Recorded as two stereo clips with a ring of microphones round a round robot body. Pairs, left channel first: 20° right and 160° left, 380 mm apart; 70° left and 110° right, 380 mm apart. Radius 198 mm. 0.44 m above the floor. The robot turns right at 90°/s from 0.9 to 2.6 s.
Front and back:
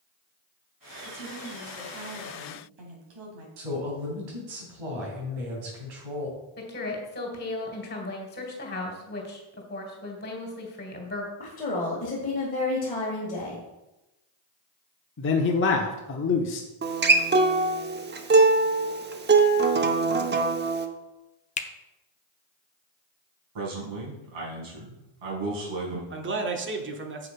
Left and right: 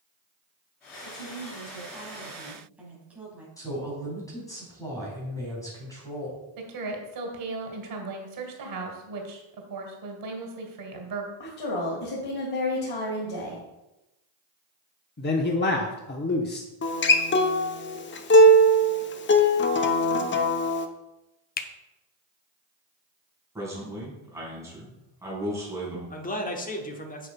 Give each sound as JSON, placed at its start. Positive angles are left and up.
{"t": 1.1, "sound": "a woman speaking", "azimuth_deg": 20, "distance_m": 3.5}
{"t": 3.6, "sound": "a woman speaking", "azimuth_deg": 150, "distance_m": 4.5}
{"t": 6.6, "sound": "a woman speaking", "azimuth_deg": -85, "distance_m": 2.5}
{"t": 11.4, "sound": "a woman speaking", "azimuth_deg": 45, "distance_m": 2.0}
{"t": 15.2, "sound": "a man speaking", "azimuth_deg": 20, "distance_m": 0.9}
{"t": 16.8, "sound": "a guitar", "azimuth_deg": 110, "distance_m": 0.8}
{"t": 21.6, "sound": "a finger snap", "azimuth_deg": 30, "distance_m": 0.7}
{"t": 23.6, "sound": "a man speaking", "azimuth_deg": 165, "distance_m": 4.5}
{"t": 26.1, "sound": "a man speaking", "azimuth_deg": 120, "distance_m": 1.3}